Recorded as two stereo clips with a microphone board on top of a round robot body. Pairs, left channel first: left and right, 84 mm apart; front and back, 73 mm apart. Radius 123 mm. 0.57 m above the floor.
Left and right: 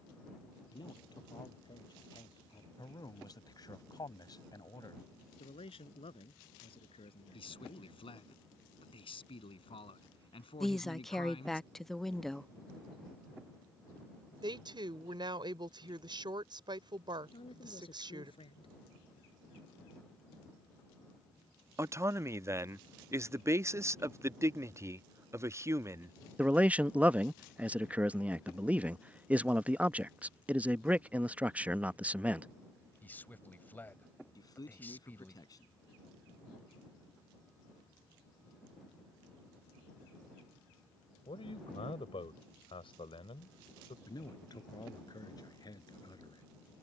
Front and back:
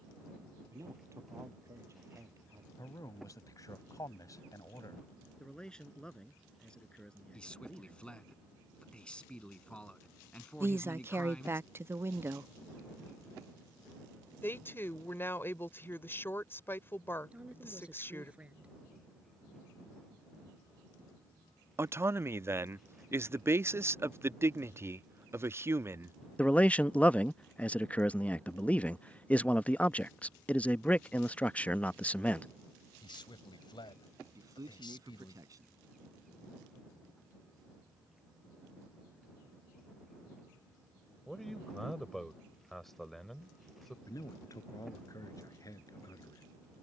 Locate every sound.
0.7 s a man speaking: 125° left
2.8 s a man speaking: 45° left
5.4 s a man speaking: 80° left
7.3 s a man speaking: 80° left
10.6 s a woman speaking: 170° left
14.4 s a woman speaking: 60° right
17.3 s a woman speaking: 105° left
21.8 s a man speaking: 135° right
26.4 s a man speaking: 45° right
33.0 s a man speaking: 20° left
34.4 s a man speaking: 135° left
41.3 s a man speaking: 90° left
44.1 s a man speaking: 45° left